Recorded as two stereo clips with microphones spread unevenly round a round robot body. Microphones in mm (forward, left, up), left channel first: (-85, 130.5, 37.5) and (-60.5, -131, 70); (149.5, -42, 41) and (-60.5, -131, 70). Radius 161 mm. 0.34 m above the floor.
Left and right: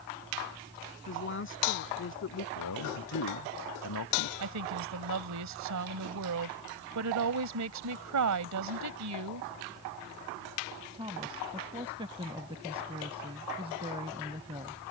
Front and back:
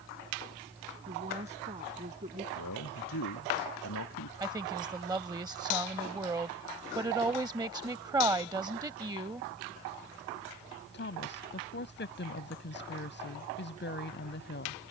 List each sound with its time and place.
1.1 s a woman speaking: 135° left
2.5 s a man speaking: 60° left
4.4 s a woman speaking: 80° right
10.9 s a woman speaking: 10° right